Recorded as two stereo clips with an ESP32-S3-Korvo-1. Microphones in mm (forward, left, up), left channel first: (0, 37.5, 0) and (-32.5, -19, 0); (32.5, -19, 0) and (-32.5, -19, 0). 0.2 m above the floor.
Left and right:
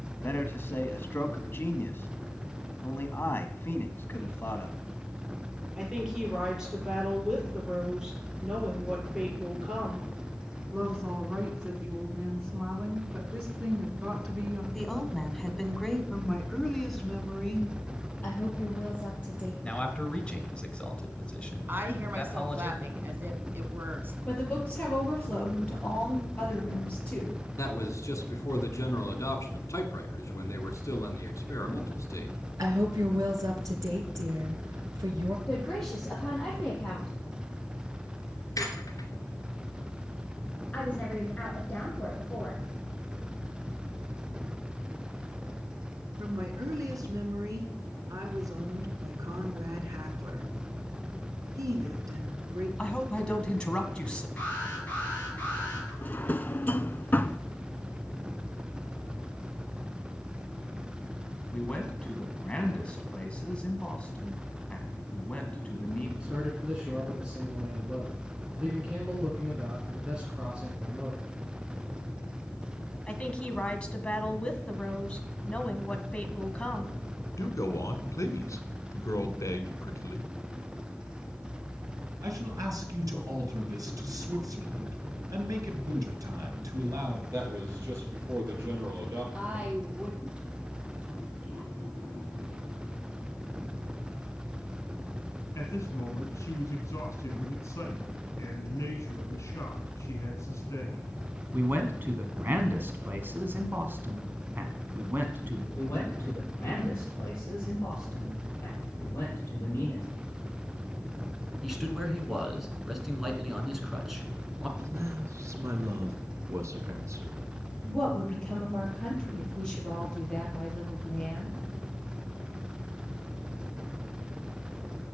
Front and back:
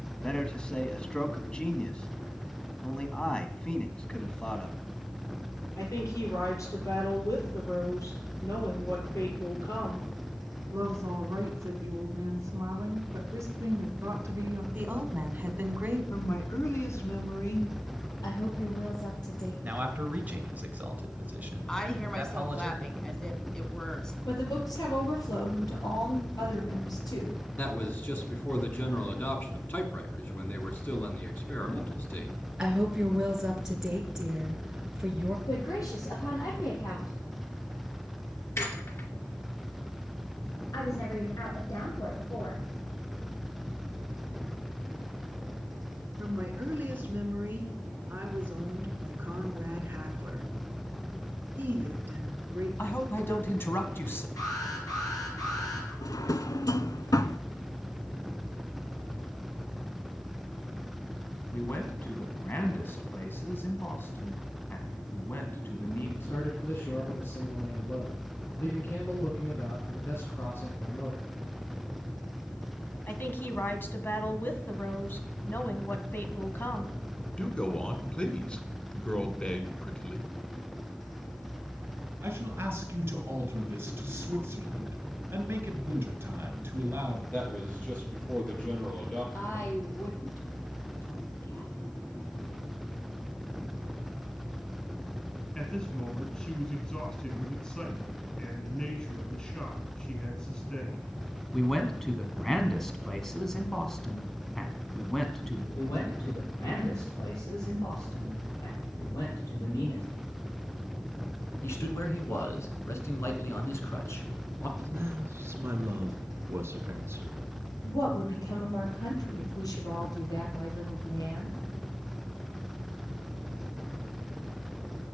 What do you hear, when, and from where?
0.2 s a man speaking: 65° left, 1.3 m
5.8 s a woman speaking: 40° right, 5.5 m
10.7 s a woman speaking: straight behind, 1.9 m
14.7 s a woman speaking: 145° left, 1.7 m
16.1 s a woman speaking: 20° right, 1.9 m
18.2 s a woman speaking: straight ahead, 6 m
19.6 s a man speaking: 135° left, 1.8 m
21.7 s a woman speaking: 75° right, 1.6 m
24.2 s a woman speaking: 5° right, 4.5 m
27.6 s a man speaking: 45° left, 2 m
32.6 s a woman speaking: 100° right, 3.5 m
35.5 s a woman speaking: 15° right, 6.5 m
38.6 s a squeak: 45° left, 2 m
40.7 s a woman speaking: 5° right, 2.5 m
46.2 s a woman speaking: 120° right, 3 m
52.8 s a man speaking: straight ahead, 1.7 m
54.4 s an alarm: straight ahead, 4.5 m
56.0 s a drawer: 5° left, 0.6 m
61.5 s a man speaking: 5° left, 1.8 m
66.2 s a man speaking: 45° right, 2.5 m
73.1 s a woman speaking: straight ahead, 1.6 m
77.4 s a man speaking: 70° left, 1.7 m
82.2 s a man speaking: 130° right, 3.5 m
87.3 s a man speaking: 70° right, 5 m
89.3 s a woman speaking: 50° right, 4.5 m
95.5 s a man speaking: 75° left, 2 m
101.5 s a man speaking: 80° right, 1.5 m
105.7 s a man speaking: 10° left, 6 m
111.6 s a man speaking: 35° right, 2.5 m
114.8 s a man speaking: 140° right, 1.8 m
117.8 s a woman speaking: 15° right, 5 m